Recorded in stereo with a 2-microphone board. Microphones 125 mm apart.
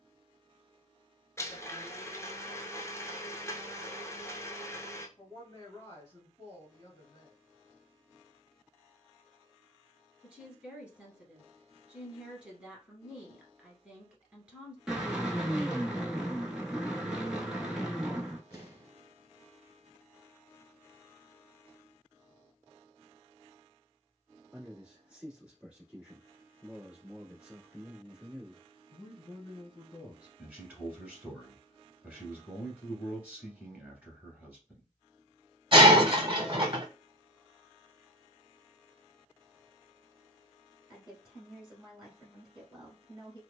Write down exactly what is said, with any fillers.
For one may rise and fall, the other may. But she is very sensitive. She inherited that from me, I think, and Tom's... Under this ceaseless persecution, Laura's morbid self-communion was renewed. We were bonding over dogs. And she told her story, as she was going through the world seeking after her husband. I'd give ten years of my life for him to get well. No, he...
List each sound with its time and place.
1.4 s a blender: 25° left (ahead or behind), 0.6 m
5.2 s a woman speaking: 20° left (ahead or behind), 1.8 m
10.2 s a woman speaking: 10° right (ahead or behind), 1.2 m
14.9 s a drill: 5° right (ahead or behind), 0.9 m
18.5 s an explosion: 20° right (ahead or behind), 1.7 m
24.5 s a man speaking: 10° right (ahead or behind), 1.4 m
28.9 s a man speaking: 30° left (ahead or behind), 1.5 m
30.4 s a man speaking: 10° right (ahead or behind), 1.3 m
35.7 s breaking glass: 40° right (ahead or behind), 1.0 m
40.9 s a woman speaking: 15° right (ahead or behind), 1.4 m